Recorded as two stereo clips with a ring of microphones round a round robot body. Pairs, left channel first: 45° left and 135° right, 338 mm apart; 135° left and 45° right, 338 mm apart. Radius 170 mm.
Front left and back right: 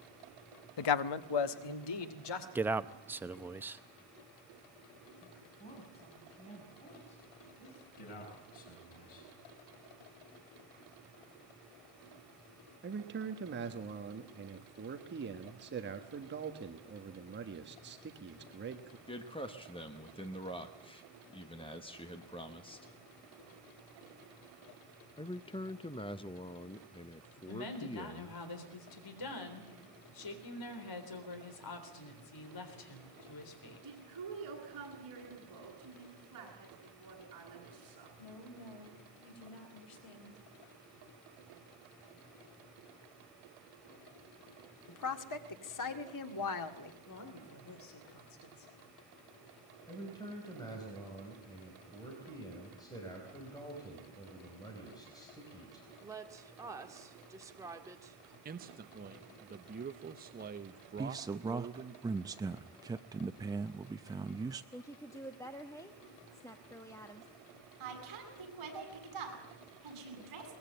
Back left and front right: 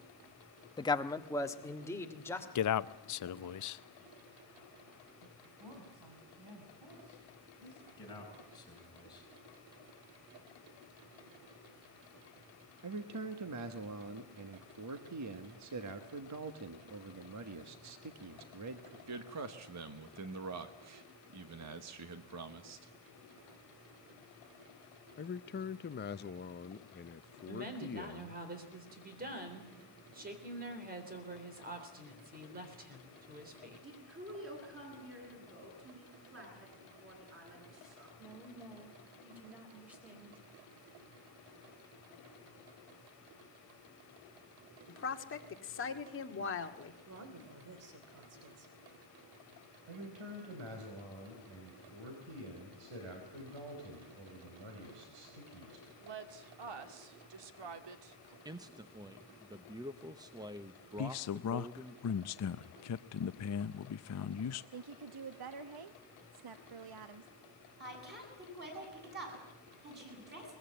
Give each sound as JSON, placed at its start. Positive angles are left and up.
{"t": 0.8, "sound": "a man speaking", "azimuth_deg": 60, "distance_m": 0.7}
{"t": 2.5, "sound": "a man speaking", "azimuth_deg": 140, "distance_m": 0.7}
{"t": 5.2, "sound": "a woman speaking", "azimuth_deg": -30, "distance_m": 5.0}
{"t": 8.0, "sound": "a man speaking", "azimuth_deg": 55, "distance_m": 7.0}
{"t": 12.8, "sound": "a man speaking", "azimuth_deg": -80, "distance_m": 1.4}
{"t": 19.1, "sound": "a man speaking", "azimuth_deg": -25, "distance_m": 1.4}
{"t": 25.2, "sound": "a man speaking", "azimuth_deg": 105, "distance_m": 0.6}
{"t": 27.4, "sound": "a woman speaking", "azimuth_deg": 20, "distance_m": 4.0}
{"t": 33.8, "sound": "a woman speaking", "azimuth_deg": -100, "distance_m": 9.5}
{"t": 38.2, "sound": "a woman speaking", "azimuth_deg": 40, "distance_m": 4.0}
{"t": 44.9, "sound": "a woman speaking", "azimuth_deg": 80, "distance_m": 1.8}
{"t": 47.1, "sound": "a woman speaking", "azimuth_deg": 5, "distance_m": 2.5}
{"t": 49.9, "sound": "a man speaking", "azimuth_deg": -35, "distance_m": 4.5}
{"t": 56.0, "sound": "a woman speaking", "azimuth_deg": -55, "distance_m": 1.7}
{"t": 58.5, "sound": "a man speaking", "azimuth_deg": -110, "distance_m": 0.9}
{"t": 61.0, "sound": "a man speaking", "azimuth_deg": 150, "distance_m": 0.5}
{"t": 64.7, "sound": "a woman speaking", "azimuth_deg": -35, "distance_m": 1.0}
{"t": 67.8, "sound": "a woman speaking", "azimuth_deg": -105, "distance_m": 7.5}